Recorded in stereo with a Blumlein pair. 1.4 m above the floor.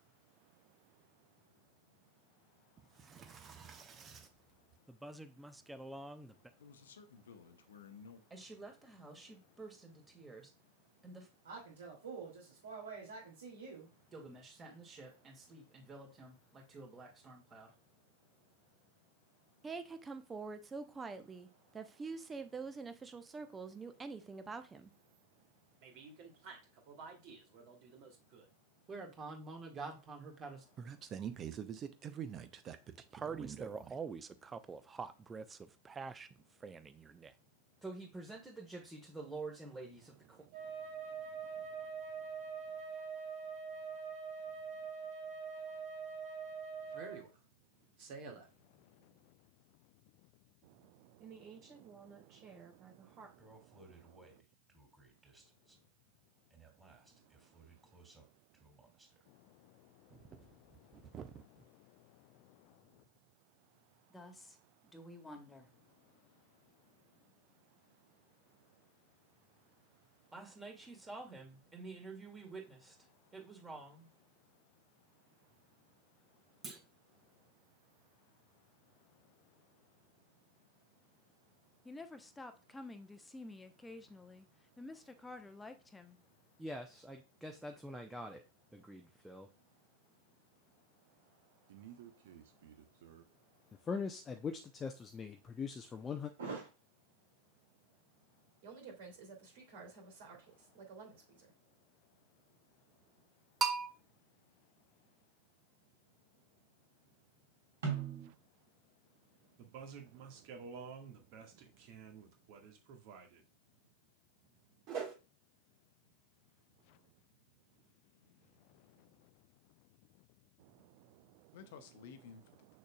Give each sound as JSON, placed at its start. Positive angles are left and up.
{"t": 2.8, "sound": "a sliding door", "azimuth_deg": -25, "distance_m": 0.9}
{"t": 4.9, "sound": "a man speaking", "azimuth_deg": -5, "distance_m": 0.6}
{"t": 6.6, "sound": "a man speaking", "azimuth_deg": 65, "distance_m": 1.0}
{"t": 8.3, "sound": "a woman speaking", "azimuth_deg": -10, "distance_m": 2.0}
{"t": 11.4, "sound": "a man speaking", "azimuth_deg": -70, "distance_m": 2.5}
{"t": 14.1, "sound": "a man speaking", "azimuth_deg": -25, "distance_m": 2.0}
{"t": 19.6, "sound": "a woman speaking", "azimuth_deg": -15, "distance_m": 0.8}
{"t": 25.8, "sound": "a man speaking", "azimuth_deg": -45, "distance_m": 2.5}
{"t": 28.9, "sound": "a man speaking", "azimuth_deg": -25, "distance_m": 1.9}
{"t": 30.8, "sound": "a man speaking", "azimuth_deg": -25, "distance_m": 0.7}
{"t": 33.0, "sound": "a man speaking", "azimuth_deg": -15, "distance_m": 0.6}
{"t": 37.8, "sound": "a man speaking", "azimuth_deg": -10, "distance_m": 1.3}
{"t": 40.5, "sound": "a flute", "azimuth_deg": -45, "distance_m": 3.0}
{"t": 46.9, "sound": "a man speaking", "azimuth_deg": -45, "distance_m": 2.0}
{"t": 51.2, "sound": "a woman speaking", "azimuth_deg": -35, "distance_m": 2.0}
{"t": 53.4, "sound": "a man speaking", "azimuth_deg": -10, "distance_m": 3.0}
{"t": 60.1, "sound": "breathing", "azimuth_deg": -25, "distance_m": 0.8}
{"t": 64.1, "sound": "a woman speaking", "azimuth_deg": 10, "distance_m": 1.6}
{"t": 70.3, "sound": "a woman speaking", "azimuth_deg": -15, "distance_m": 2.0}
{"t": 76.6, "sound": "a clunk", "azimuth_deg": -20, "distance_m": 1.7}
{"t": 81.8, "sound": "a woman speaking", "azimuth_deg": 10, "distance_m": 0.9}
{"t": 86.6, "sound": "a man speaking", "azimuth_deg": 0, "distance_m": 0.7}
{"t": 91.7, "sound": "a man speaking", "azimuth_deg": -60, "distance_m": 0.9}
{"t": 93.7, "sound": "a man speaking", "azimuth_deg": 20, "distance_m": 0.6}
{"t": 96.4, "sound": "a thud", "azimuth_deg": -65, "distance_m": 2.5}
{"t": 98.6, "sound": "a woman speaking", "azimuth_deg": -55, "distance_m": 3.0}
{"t": 103.6, "sound": "a bell", "azimuth_deg": -20, "distance_m": 0.8}
{"t": 107.8, "sound": "a snare drum", "azimuth_deg": -65, "distance_m": 3.5}
{"t": 109.6, "sound": "a man speaking", "azimuth_deg": -45, "distance_m": 1.7}
{"t": 114.9, "sound": "a whoosh", "azimuth_deg": -40, "distance_m": 2.5}
{"t": 121.5, "sound": "a man speaking", "azimuth_deg": 50, "distance_m": 0.9}